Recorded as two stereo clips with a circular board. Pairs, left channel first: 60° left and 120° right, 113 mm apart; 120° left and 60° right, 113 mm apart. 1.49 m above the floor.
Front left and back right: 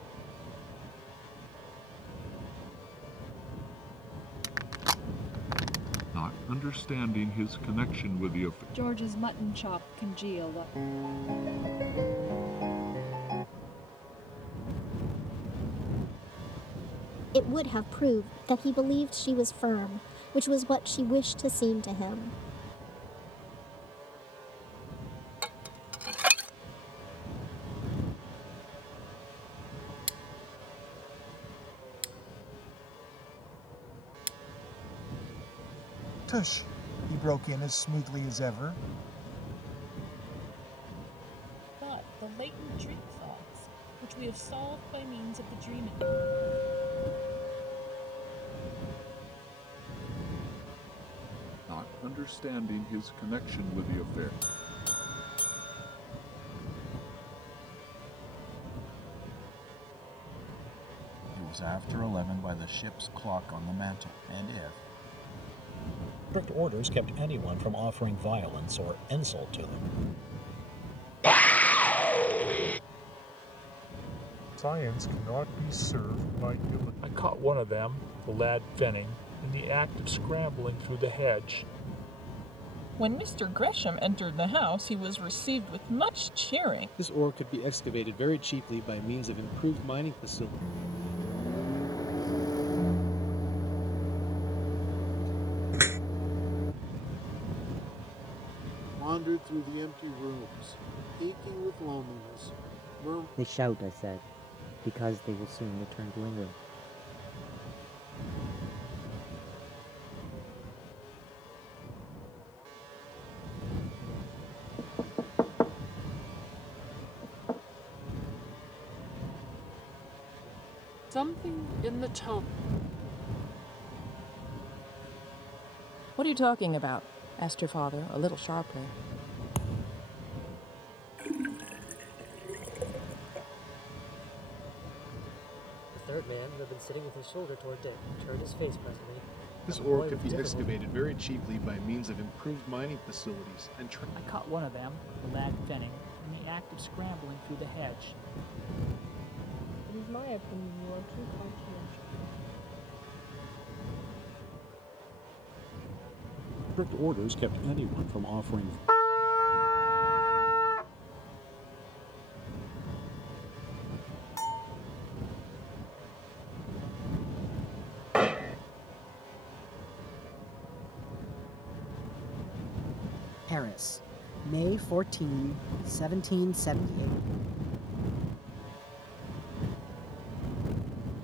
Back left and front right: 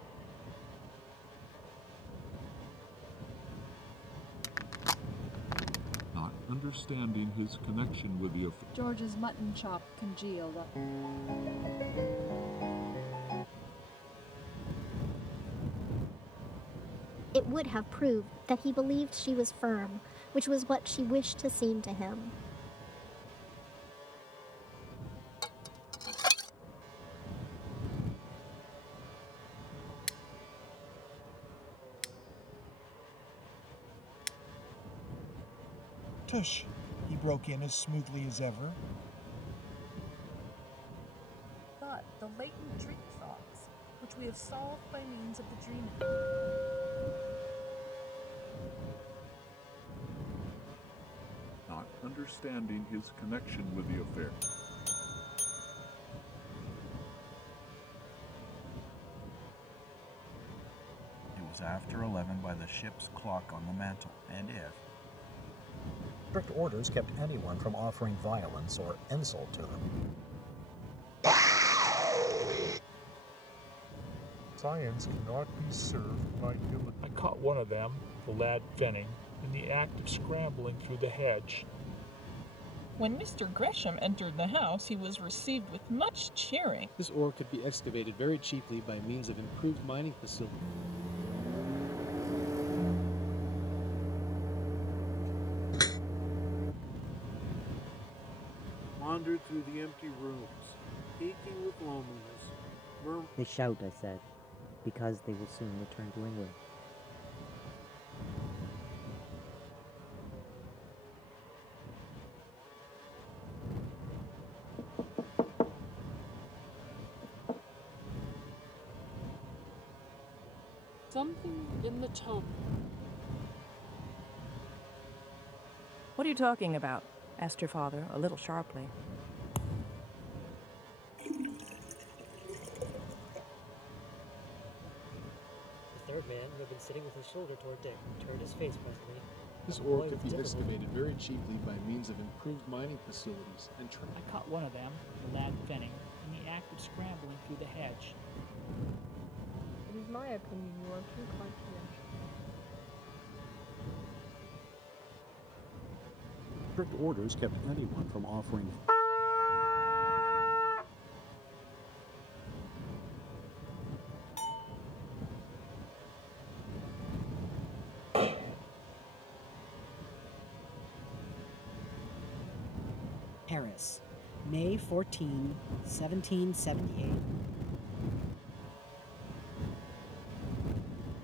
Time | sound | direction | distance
4.4 | crushing | straight behind | ?
6.1 | a man speaking | 20° right | ?
8.7 | a woman speaking | 75° left | ?
10.8 | a piano | straight behind | ?
17.3 | a woman speaking | 20° left | ?
25.4 | dishes clattering | 165° left | ?
30.1 | scissors | 155° right | ?
36.3 | a man speaking | 120° left | ?
41.8 | a woman speaking | 125° right | ?
46.0 | a clink | 40° left | ?
51.7 | a man speaking | 175° right | ?
54.4 | a buzzer | 100° left | ?
61.4 | a man speaking | 170° right | ?
66.3 | a man speaking | 115° right | ?
71.2 | a scream | 10° right | ?
74.6 | a man speaking | straight ahead | ?
77.0 | a man speaking | 80° right | ?
83.0 | a woman speaking | 80° right | ?
87.0 | a man speaking | 90° left | ?
90.6 | a microwave | 5° left | ?
95.7 | dripping | 175° left | ?
98.8 | a man speaking | 165° right | ?
103.4 | a man speaking | 175° right | ?
114.8 | knocking | 115° left | ?
121.1 | a woman speaking | 30° right | ?
126.2 | a woman speaking | 15° left | ?
129.6 | a thud | 90° left | ?
131.2 | a splash | 45° right | ?
135.9 | a man speaking | 105° left | ?
139.7 | a man speaking | 160° left | ?
144.2 | a man speaking | 75° right | ?
149.9 | a woman speaking | 40° left | ?
156.8 | a man speaking | 100° right | ?
158.9 | a trumpet | 80° left | ?
164.4 | a bell | 125° left | ?
168.1 | hammering | 40° right | ?
173.5 | a man speaking | 115° left | ?